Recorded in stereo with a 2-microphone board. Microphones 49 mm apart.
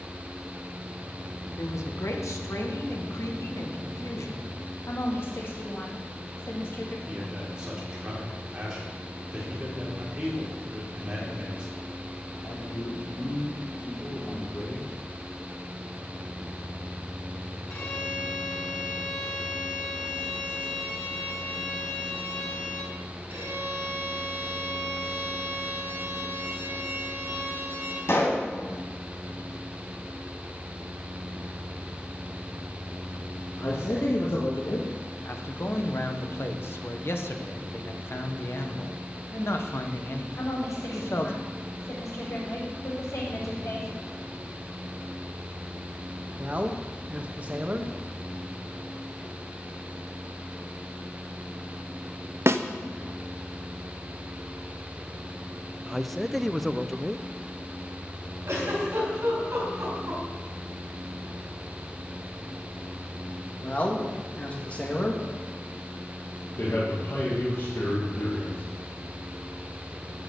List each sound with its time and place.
1.6 s a woman speaking: 90° left, 1.9 m
4.9 s a woman speaking: 55° left (ahead or behind), 3 m
7.1 s a man speaking: 20° right (ahead or behind), 4 m
12.4 s a man speaking: 55° left (ahead or behind), 5 m
17.7 s a violin: 50° left (ahead or behind), 4 m
23.3 s a violin: 50° right (ahead or behind), 6 m
28.1 s a pop: 55° left (ahead or behind), 3.5 m
33.6 s a man speaking: 75° left (ahead or behind), 2 m
35.2 s a man speaking: 55° left (ahead or behind), 1.4 m
40.4 s a woman speaking: 85° left, 8 m
46.4 s a man speaking: 30° right (ahead or behind), 1.0 m
52.5 s a snare drum: 55° right (ahead or behind), 0.8 m
55.9 s a man speaking: centre (ahead or behind), 0.6 m
58.5 s a giggle: 60° right (ahead or behind), 6.5 m
63.6 s a man speaking: 30° left (ahead or behind), 2.5 m
66.6 s a man speaking: 50° left (ahead or behind), 2.5 m